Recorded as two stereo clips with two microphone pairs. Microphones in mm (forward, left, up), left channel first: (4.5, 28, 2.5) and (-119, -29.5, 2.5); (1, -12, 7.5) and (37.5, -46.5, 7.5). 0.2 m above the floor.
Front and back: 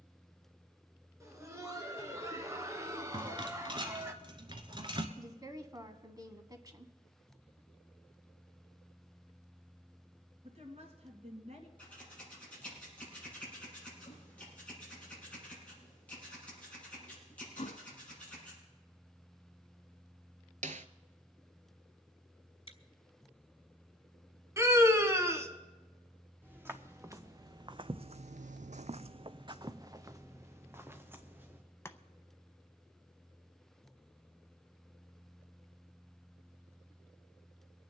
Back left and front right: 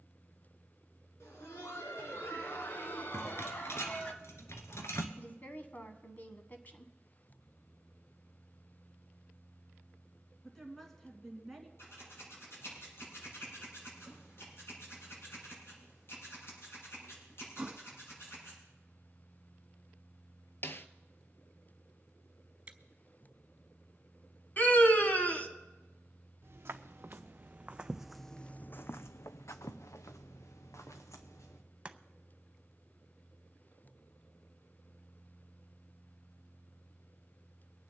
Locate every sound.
1.2 s laughter: 140° left, 2.5 m; by 4.1 s 170° left, 1.3 m
3.1 s a rattle: 155° left, 1.2 m
5.2 s a woman speaking: 165° left, 1.2 m
10.4 s a woman speaking: 140° right, 2.5 m
11.8 s scissors: 105° left, 6 m
17.6 s a thud: 20° left, 0.7 m
20.6 s a snare drum: 175° right, 0.7 m
22.7 s chewing: 5° left, 1.1 m
24.6 s a scream: 155° left, 1.3 m
26.4 s footsteps: 80° right, 1.3 m; by 31.7 s 130° left, 2 m
31.9 s chopping: 30° right, 0.6 m